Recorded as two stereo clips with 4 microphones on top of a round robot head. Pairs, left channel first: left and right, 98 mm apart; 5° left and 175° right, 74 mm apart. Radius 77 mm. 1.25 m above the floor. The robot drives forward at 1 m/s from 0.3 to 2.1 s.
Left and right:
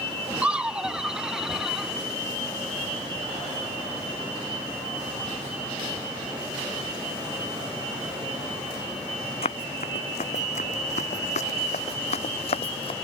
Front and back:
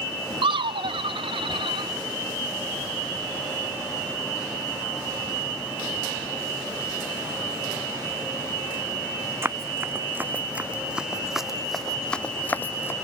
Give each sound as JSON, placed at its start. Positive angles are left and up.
{"t": 0.4, "sound": "laughter", "azimuth_deg": -170}
{"t": 9.4, "sound": "running footsteps", "azimuth_deg": 130}